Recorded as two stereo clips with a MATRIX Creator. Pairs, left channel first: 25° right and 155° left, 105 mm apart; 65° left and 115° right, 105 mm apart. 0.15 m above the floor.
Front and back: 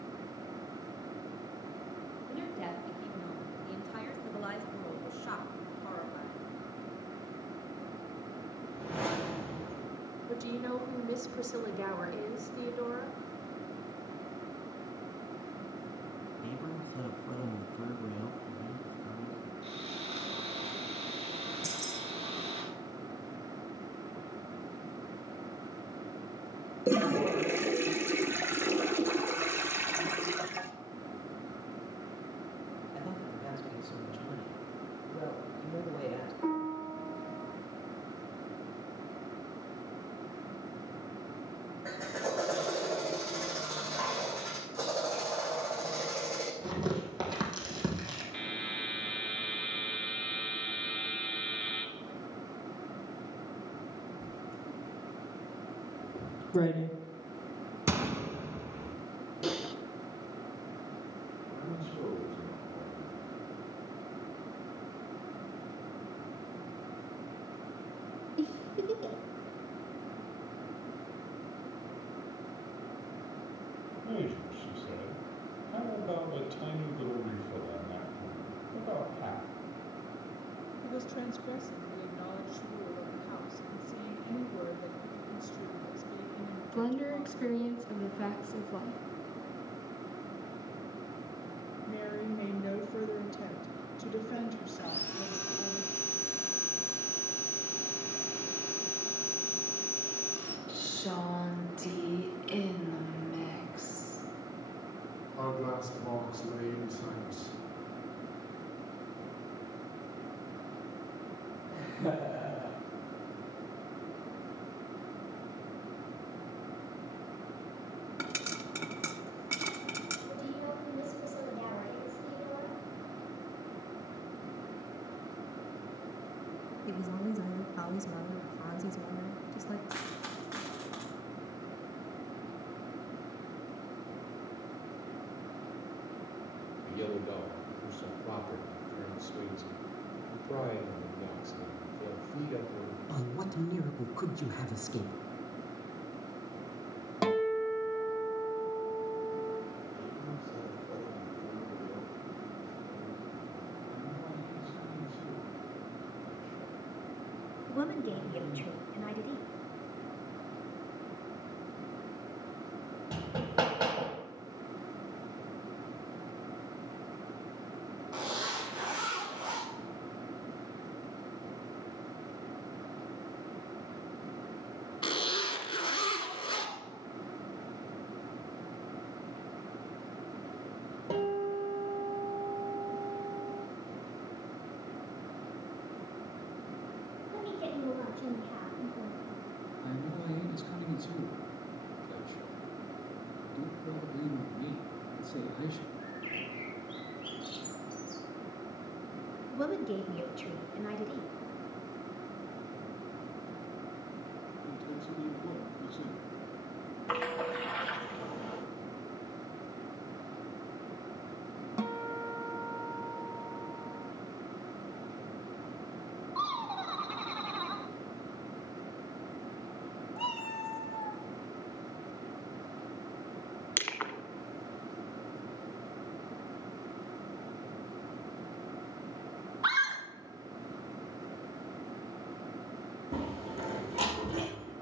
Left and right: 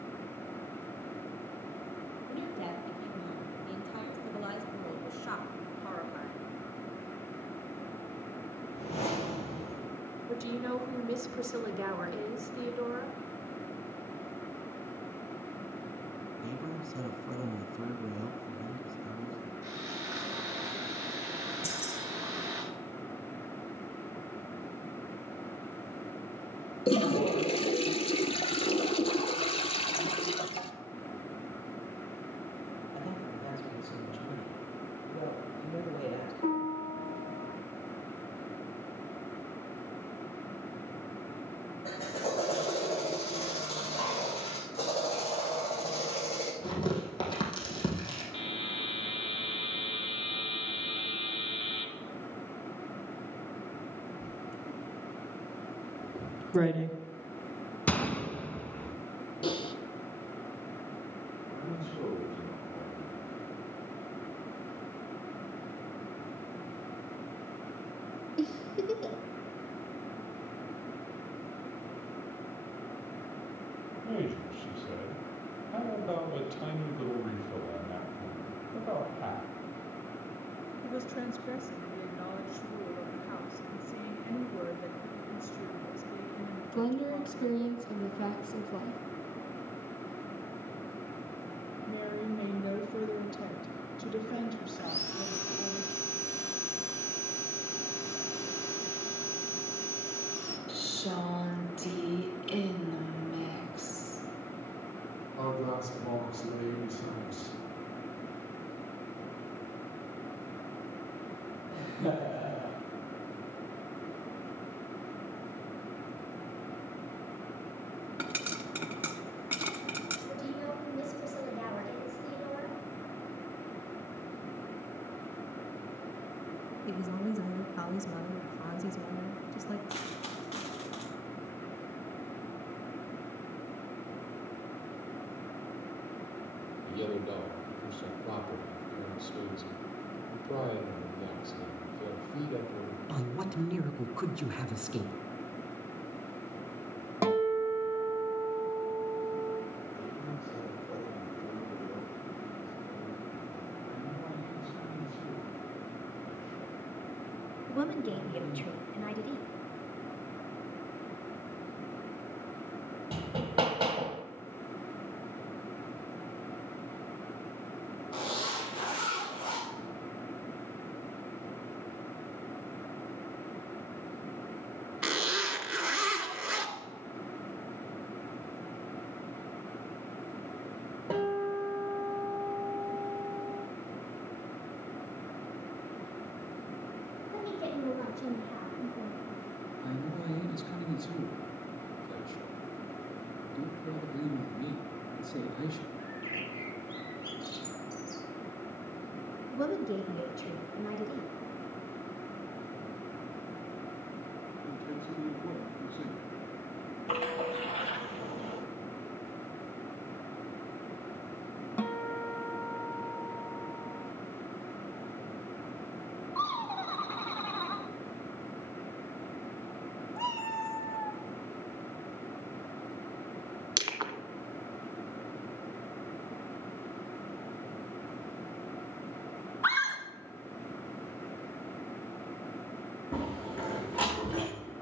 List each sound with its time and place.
2.3 s a woman speaking: 80° left, 4 m; by 6.5 s 30° right, 2 m
8.7 s a whoosh: 90° left, 3 m
10.3 s a woman speaking: 160° right, 1.5 m
16.4 s a man speaking: 80° right, 1.5 m
19.6 s sawing: straight behind, 3.5 m
21.6 s keys jangling: 95° left, 6 m
26.9 s a toilet flushing: 90° left, 0.7 m
32.9 s a man speaking: 75° left, 4 m
36.4 s a piano: 75° left, 6.5 m
41.9 s a drill: 95° left, 3.5 m
46.6 s tearing paper: 110° left, 3 m
48.3 s a buzzer: 60° left, 1.5 m
54.2 s writing: 15° right, 1.5 m
57.9 s a gunshot: 125° left, 0.7 m
59.4 s typing on a keyboard: 75° left, 0.8 m
61.5 s a man speaking: 135° left, 8.5 m
68.4 s a giggle: 155° left, 1.2 m
74.0 s a man speaking: 165° left, 5 m
80.8 s a woman speaking: 10° left, 1.7 m
86.7 s a woman speaking: 55° left, 1.6 m
91.9 s a woman speaking: 30° left, 2.5 m
94.8 s sawing: 30° left, 1.3 m
100.7 s a woman speaking: 60° left, 5 m
105.4 s a man speaking: 75° left, 5 m
111.7 s laughter: 100° left, 4.5 m
118.2 s a pop: 165° right, 1.0 m
120.3 s a woman speaking: 160° left, 7.5 m
126.8 s a woman speaking: 20° left, 1.3 m
129.9 s a dropped coin: 95° left, 3 m
136.8 s a man speaking: 35° left, 3 m
143.1 s a man speaking: 35° right, 1.3 m
147.2 s a guitar: 110° right, 1.0 m
149.9 s a man speaking: 130° left, 6.5 m
153.8 s a man speaking: 120° left, 7.5 m
157.7 s a woman speaking: 15° left, 1.1 m
163.1 s hammering: 150° right, 1.1 m
168.1 s a zipper: 110° left, 5 m
175.0 s a zipper: 35° right, 2.5 m
181.1 s a guitar: 175° left, 1.8 m
187.3 s a woman speaking: 130° left, 3 m
189.8 s a man speaking: 20° left, 2 m
196.0 s a bird: 20° left, 2.5 m
199.5 s a woman speaking: 70° left, 1.2 m
204.7 s a man speaking: straight ahead, 1.9 m
207.1 s a splash: 70° left, 4 m
211.8 s a guitar: 125° left, 0.6 m
216.3 s laughter: 105° left, 1.1 m
220.2 s a cat meowing: 5° left, 1.4 m
223.8 s crushing: 80° right, 1.2 m
229.6 s a scream: 125° left, 1.9 m
233.1 s a door slam: 140° left, 8 m